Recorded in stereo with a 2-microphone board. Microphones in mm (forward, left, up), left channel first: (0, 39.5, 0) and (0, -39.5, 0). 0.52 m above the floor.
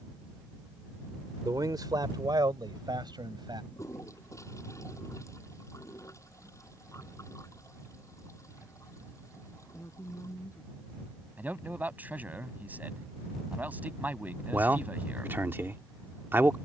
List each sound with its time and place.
1.4 s a man speaking: 55° right (ahead or behind); by 3.6 s 70° right (ahead or behind)
3.7 s a toilet flushing: 40° left (ahead or behind)
9.7 s a woman speaking: 45° left (ahead or behind)
11.4 s a man speaking: 20° right (ahead or behind)
14.5 s a man speaking: 30° right (ahead or behind)